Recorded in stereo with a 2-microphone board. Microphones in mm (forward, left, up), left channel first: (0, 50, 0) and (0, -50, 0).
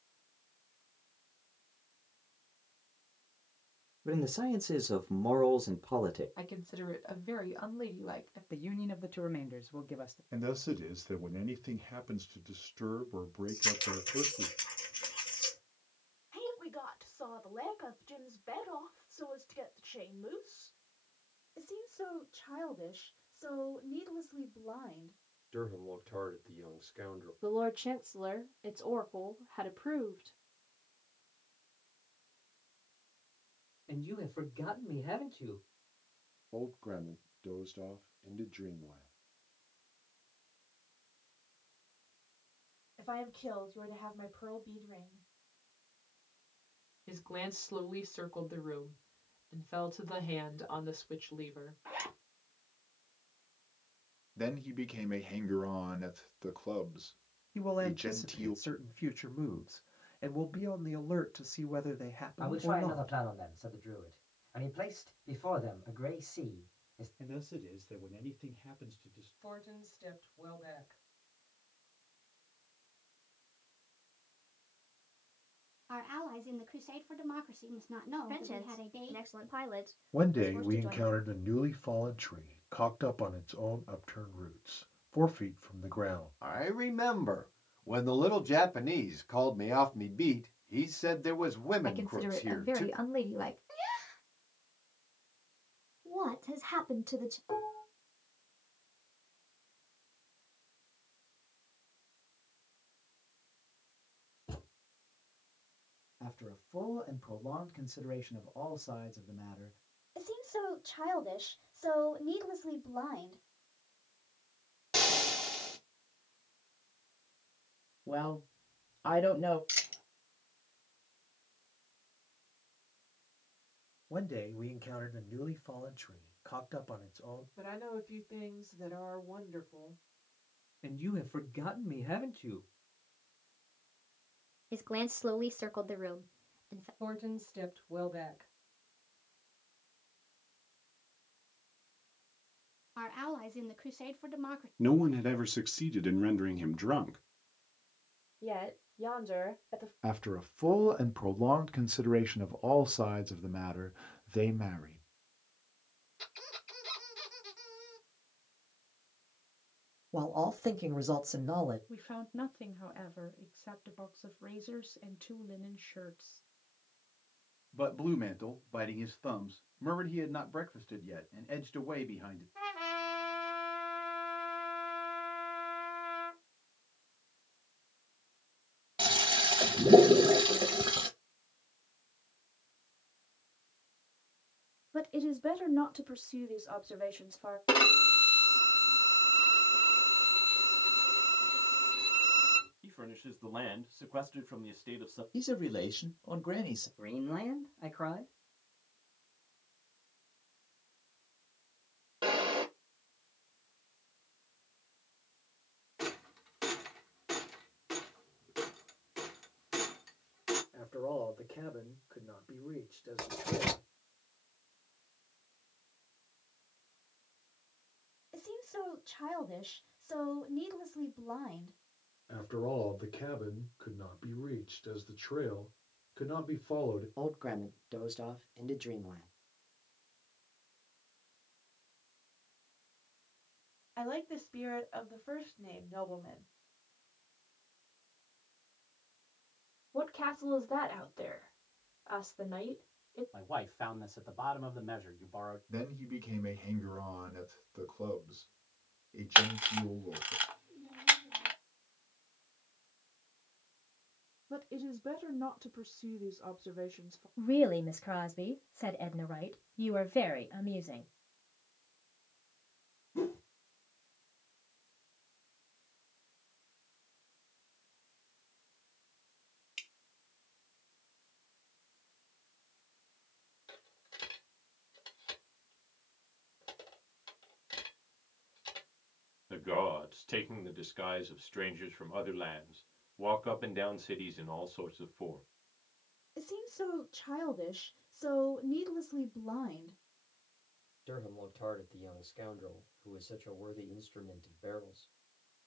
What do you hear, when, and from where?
4.0 s a man speaking: 30° right (ahead or behind), 0.6 m
6.4 s a woman speaking: 45° left (ahead or behind), 0.9 m
8.5 s a man speaking: 20° left (ahead or behind), 0.5 m
10.3 s a man speaking: 40° right (ahead or behind), 0.7 m
13.5 s scissors: 55° left (ahead or behind), 0.8 m
16.3 s a woman speaking: 25° left (ahead or behind), 1.6 m
21.6 s a woman speaking: 35° left (ahead or behind), 1.8 m
25.5 s a man speaking: 5° right (ahead or behind), 1.8 m
27.4 s a woman speaking: 15° right (ahead or behind), 0.6 m
33.9 s a man speaking: 45° left (ahead or behind), 2 m
36.5 s a man speaking: 10° right (ahead or behind), 0.5 m
43.0 s a woman speaking: 50° left (ahead or behind), 1.6 m
47.1 s a woman speaking: 20° left (ahead or behind), 1.4 m
51.9 s a zipper: 20° right (ahead or behind), 1.3 m
54.4 s a man speaking: 5° right (ahead or behind), 0.6 m
57.5 s a man speaking: 30° left (ahead or behind), 0.7 m
62.4 s a man speaking: 45° left (ahead or behind), 2 m
67.2 s a man speaking: centre (ahead or behind), 0.9 m
69.4 s a woman speaking: 45° left (ahead or behind), 2 m
75.9 s a woman speaking: 25° right (ahead or behind), 1.2 m
78.3 s a woman speaking: 25° right (ahead or behind), 0.7 m
80.1 s a man speaking: 25° left (ahead or behind), 0.6 m
86.4 s a man speaking: 30° left (ahead or behind), 0.8 m
91.8 s a woman speaking: 25° left (ahead or behind), 0.6 m
93.7 s a gasp: 5° left (ahead or behind), 1.1 m
96.0 s a woman speaking: 30° right (ahead or behind), 1.0 m
97.5 s dishes clattering: 60° left (ahead or behind), 0.9 m
104.5 s a thud: 50° left (ahead or behind), 1.3 m
106.2 s a man speaking: 30° left (ahead or behind), 1.0 m
110.2 s a woman speaking: 50° left (ahead or behind), 1.8 m
114.9 s frying: 5° left (ahead or behind), 1.3 m
118.1 s a woman speaking: 20° left (ahead or behind), 0.8 m
119.7 s a dropped coin: 20° right (ahead or behind), 0.8 m
124.1 s a man speaking: 30° left (ahead or behind), 0.7 m
127.6 s a woman speaking: 35° left (ahead or behind), 1.9 m
130.8 s a man speaking: 25° left (ahead or behind), 0.8 m
134.7 s a woman speaking: 25° right (ahead or behind), 0.6 m
137.0 s a woman speaking: 25° right (ahead or behind), 1.3 m
143.0 s a woman speaking: centre (ahead or behind), 0.6 m
144.8 s a man speaking: centre (ahead or behind), 0.6 m
148.4 s a woman speaking: 20° left (ahead or behind), 1.6 m
150.0 s a man speaking: 15° right (ahead or behind), 0.5 m
156.2 s a squeak: centre (ahead or behind), 1.5 m
160.1 s a man speaking: 35° right (ahead or behind), 0.7 m
161.9 s a woman speaking: 15° left (ahead or behind), 0.9 m
167.7 s a man speaking: 20° left (ahead or behind), 0.7 m
172.6 s a trumpet: 5° left (ahead or behind), 1.2 m
179.0 s a toilet flushing: 60° right (ahead or behind), 0.7 m
184.9 s a woman speaking: 10° right (ahead or behind), 0.9 m
187.7 s a violin: 55° left (ahead or behind), 1.0 m
192.8 s a man speaking: 25° right (ahead or behind), 1.0 m
195.3 s a man speaking: 45° left (ahead or behind), 0.8 m
197.0 s a man speaking: 10° left (ahead or behind), 0.7 m
202.2 s a drawer: 60° right (ahead or behind), 0.6 m
206.0 s a rattle: centre (ahead or behind), 0.6 m
210.7 s a man speaking: 25° left (ahead or behind), 1.2 m
213.2 s writing: 5° left (ahead or behind), 1.6 m
218.3 s a woman speaking: 10° left (ahead or behind), 1.2 m
222.3 s a man speaking: 60° left (ahead or behind), 1.0 m
227.2 s a man speaking: 5° right (ahead or behind), 0.7 m
234.0 s a woman speaking: 20° left (ahead or behind), 1.4 m
239.9 s a woman speaking: 55° left (ahead or behind), 1.7 m
243.3 s a man speaking: 30° left (ahead or behind), 2 m
245.7 s a man speaking: 30° right (ahead or behind), 1.4 m
249.3 s a camera shutter: 20° right (ahead or behind), 0.5 m
254.5 s a woman speaking: 30° right (ahead or behind), 0.5 m
257.4 s a woman speaking: 25° left (ahead or behind), 0.7 m
263.1 s a whoosh: 25° left (ahead or behind), 0.5 m
269.8 s dripping: 5° right (ahead or behind), 0.5 m
273.7 s a dropped coin: 50° left (ahead or behind), 1.1 m
279.5 s a man speaking: 10° right (ahead or behind), 1.3 m
286.4 s a woman speaking: 40° left (ahead or behind), 1.1 m
291.1 s a man speaking: 70° left (ahead or behind), 1.3 m